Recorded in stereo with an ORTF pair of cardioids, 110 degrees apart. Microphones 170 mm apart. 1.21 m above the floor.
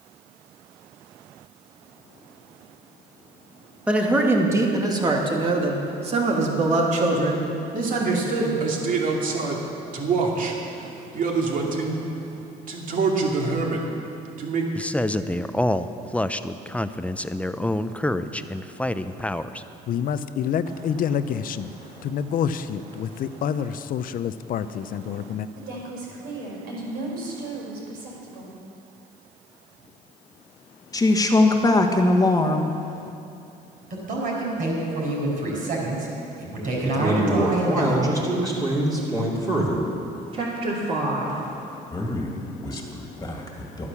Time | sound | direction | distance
3.9 | a man speaking | 5° right | 1.9 m
8.6 | a man speaking | 55° right | 2.5 m
14.8 | a man speaking | 5° left | 0.5 m
19.9 | a man speaking | 60° left | 0.6 m
25.6 | a woman speaking | 65° right | 5 m
30.9 | a woman speaking | 20° left | 1.3 m
33.9 | a man speaking | 50° right | 4.5 m
36.9 | a man speaking | 20° right | 3 m
40.3 | a woman speaking | 35° right | 3 m
41.9 | a man speaking | 20° left | 2 m